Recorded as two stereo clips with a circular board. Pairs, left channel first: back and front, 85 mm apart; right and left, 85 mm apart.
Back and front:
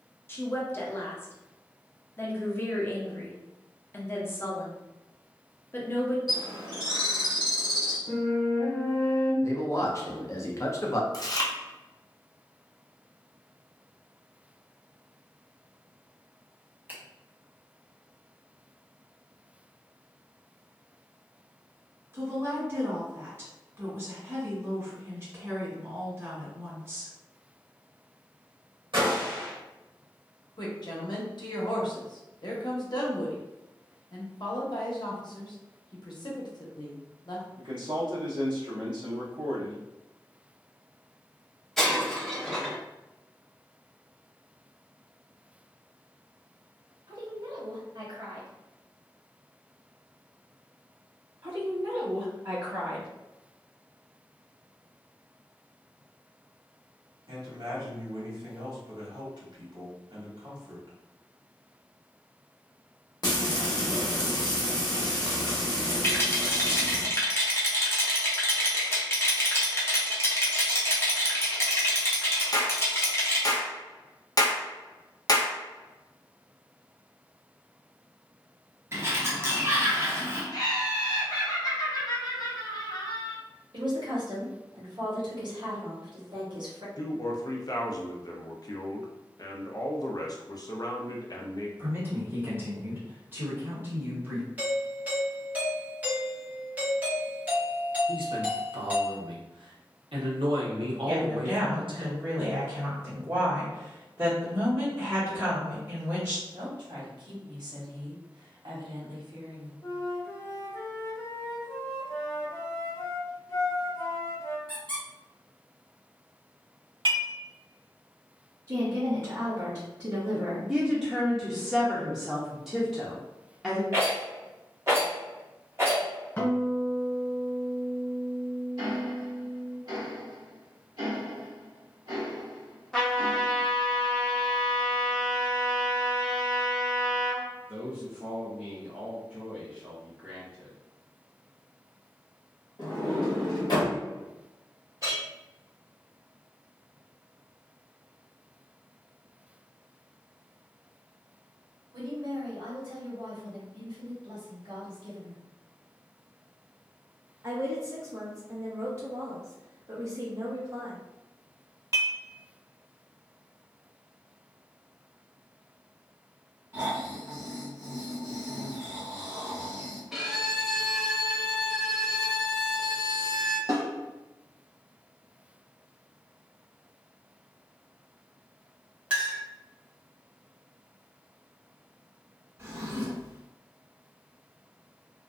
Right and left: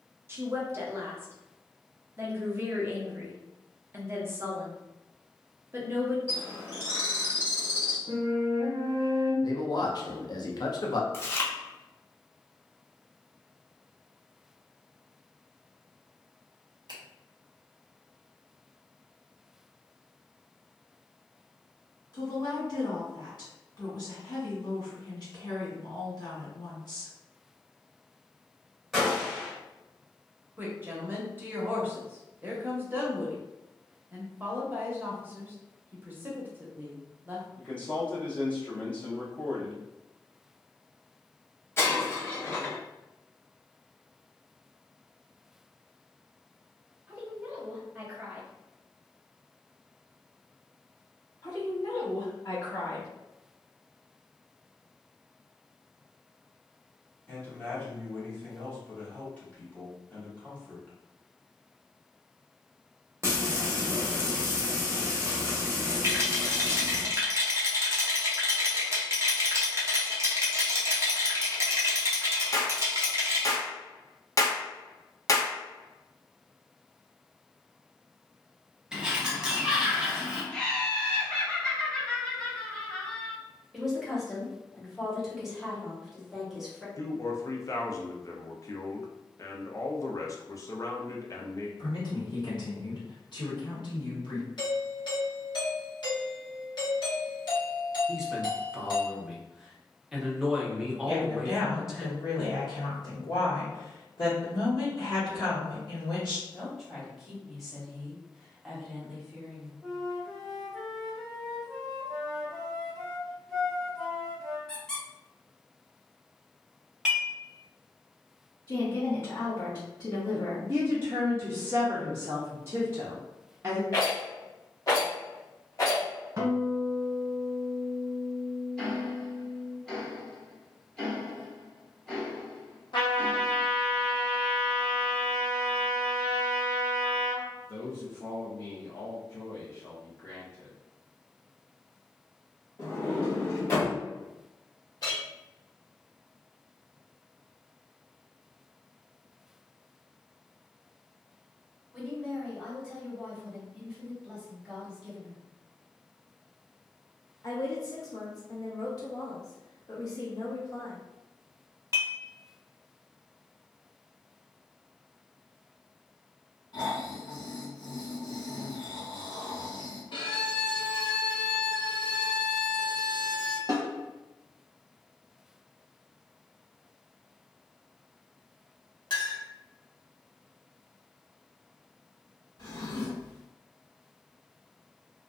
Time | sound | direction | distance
0.3 | a woman speaking | 135° left | 0.6 m
6.3 | a bird | 20° left | 1.0 m
8.1 | a flute | 120° left | 1.1 m
9.4 | a man speaking | 125° right | 0.6 m
11.1 | chewing | 150° right | 0.5 m
16.9 | a finger snap | 65° left | 0.8 m
22.1 | a woman speaking | 55° right | 1.6 m
28.9 | a gunshot | straight ahead | 1.3 m
30.6 | a woman speaking | 155° left | 0.8 m
37.6 | a man speaking | 20° right | 0.9 m
41.8 | breaking glass | 100° right | 0.6 m
47.1 | a woman speaking | 20° left | 1.1 m
51.4 | a woman speaking | 35° right | 1.3 m
57.3 | a man speaking | 20° right | 1.3 m
63.2 | frying | 145° left | 0.8 m
66.0 | a rattle | 130° left | 0.7 m
72.5 | a clap | 140° right | 0.6 m
78.9 | a sliding door | 15° left | 0.6 m
80.5 | laughter | 165° right | 0.8 m
83.7 | a woman speaking | 5° left | 1.0 m
87.0 | a man speaking | 140° right | 0.5 m
91.8 | a man speaking | 65° right | 1.1 m
94.6 | a doorbell | 70° right | 0.9 m
98.1 | a man speaking | 5° left | 0.8 m
101.1 | a woman speaking | 55° right | 1.1 m
106.5 | a woman speaking | straight ahead | 1.3 m
109.8 | a flute | 170° right | 0.8 m
114.7 | a squeak | 5° right | 0.9 m
117.0 | dishes clattering | 10° left | 1.3 m
118.7 | a woman speaking | 50° right | 0.9 m
120.7 | a woman speaking | 90° left | 0.6 m
123.9 | a rattle | 50° right | 1.1 m
126.4 | a guitar | 125° left | 1.3 m
128.8 | ticking | 10° right | 1.2 m
132.9 | a trumpet | 95° right | 0.8 m
137.7 | a man speaking | 60° right | 0.5 m
142.8 | a sliding door | 145° right | 1.1 m
145.0 | a clink | 50° right | 1.2 m
151.9 | a woman speaking | 10° left | 1.4 m
157.4 | a woman speaking | 50° right | 0.9 m
161.9 | dishes clattering | 40° left | 0.7 m
166.7 | snoring | 60° right | 1.1 m
170.1 | a violin | 85° right | 0.5 m
173.7 | a snare drum | 45° left | 0.8 m
179.1 | a clink | 75° right | 0.9 m
182.6 | a drawer | 55° right | 1.6 m